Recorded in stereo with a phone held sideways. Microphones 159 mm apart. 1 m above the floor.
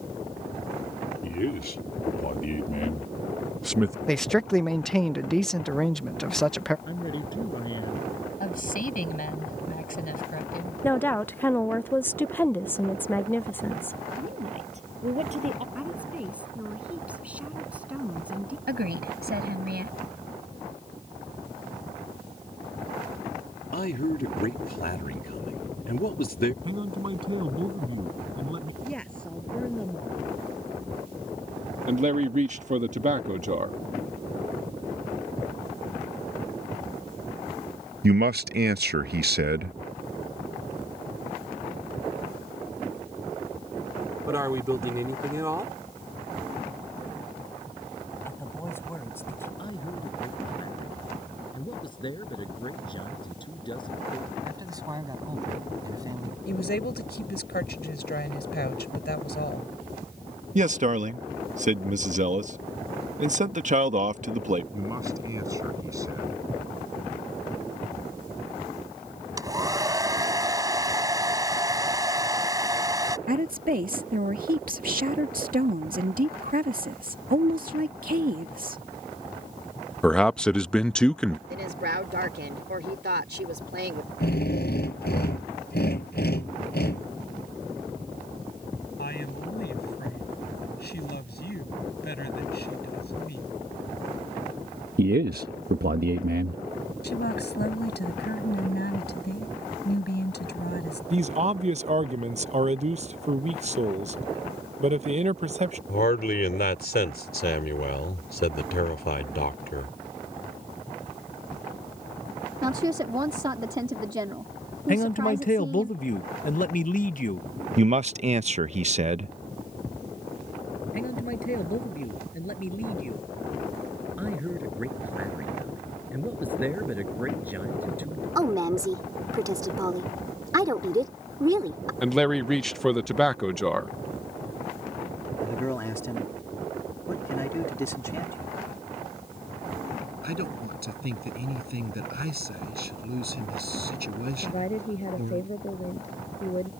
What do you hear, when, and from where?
1.2 s a man speaking: 70° left (ahead or behind); by 4.0 s 20° right (ahead or behind)
4.1 s a man speaking: 5° left (ahead or behind)
6.9 s a man speaking: 25° left (ahead or behind)
8.4 s a woman speaking: 55° left (ahead or behind)
10.8 s a woman speaking: 10° left (ahead or behind)
14.2 s a woman speaking: 40° right (ahead or behind)
15.8 s a woman speaking: 10° right (ahead or behind)
18.7 s a woman speaking: 70° right (ahead or behind)
23.7 s a man speaking: 60° left (ahead or behind)
26.6 s a man speaking: 30° right (ahead or behind)
28.8 s a woman speaking: 5° left (ahead or behind)
31.9 s a man speaking: 45° right (ahead or behind)
38.0 s a man speaking: 75° right (ahead or behind)
44.3 s a man speaking: 15° right (ahead or behind)
48.2 s a man speaking: 15° left (ahead or behind)
49.6 s a man speaking: 30° left (ahead or behind)
54.4 s a man speaking: 20° right (ahead or behind)
56.5 s a woman speaking: 80° left
60.5 s a man speaking: 45° right (ahead or behind)
64.7 s a man speaking: 20° right (ahead or behind)
69.4 s a hair dryer: 20° right (ahead or behind)
73.3 s a woman speaking: 55° right (ahead or behind)
80.0 s a man speaking: 5° left (ahead or behind)
81.5 s a woman speaking: 80° right
84.2 s a drill: 70° left (ahead or behind)
89.0 s a woman speaking: 80° left
95.0 s a man speaking: 65° right (ahead or behind)
97.0 s a woman speaking: 80° left
101.1 s a man speaking: 40° right (ahead or behind)
105.9 s a man speaking: 65° left (ahead or behind)
112.6 s a woman speaking: 25° right (ahead or behind)
114.9 s a man speaking: 50° left (ahead or behind)
117.8 s a man speaking: 45° right (ahead or behind)
120.9 s a man speaking: 55° left (ahead or behind)
124.2 s a man speaking: 10° right (ahead or behind)
128.3 s a woman speaking: 20° right (ahead or behind)
132.0 s a man speaking: centre (ahead or behind)
135.4 s a man speaking: 15° left (ahead or behind)
140.2 s a man speaking: 70° right (ahead or behind)
144.4 s a woman speaking: 40° left (ahead or behind)